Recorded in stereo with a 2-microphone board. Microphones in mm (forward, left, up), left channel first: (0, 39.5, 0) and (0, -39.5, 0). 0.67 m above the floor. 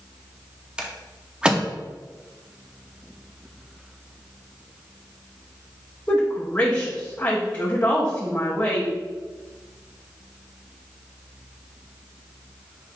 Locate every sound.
0.8 s a rattle: 15° right (ahead or behind), 0.6 m
6.1 s a woman speaking: 15° left (ahead or behind), 1.0 m